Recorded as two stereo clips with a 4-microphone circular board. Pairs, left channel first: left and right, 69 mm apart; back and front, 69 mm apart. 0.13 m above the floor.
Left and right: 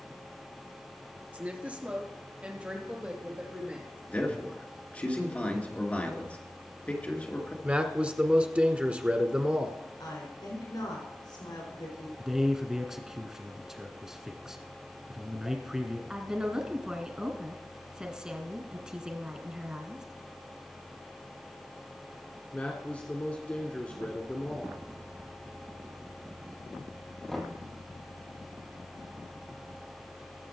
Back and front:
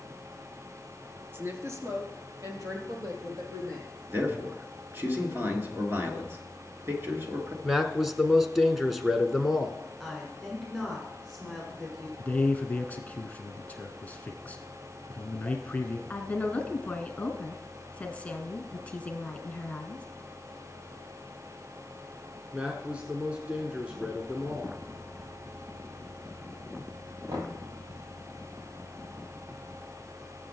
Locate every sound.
1.3 s a woman speaking: 35° right, 1.5 m; by 4.0 s 15° right, 4.5 m
4.1 s a man speaking: 35° left, 2 m
7.6 s a man speaking: 80° right, 1.0 m
10.0 s a woman speaking: 85° left, 6 m
12.2 s a man speaking: 165° right, 1.1 m
16.1 s a woman speaking: 150° right, 1.2 m
22.5 s a man speaking: 50° left, 1.4 m
27.3 s knocking: 5° left, 2.5 m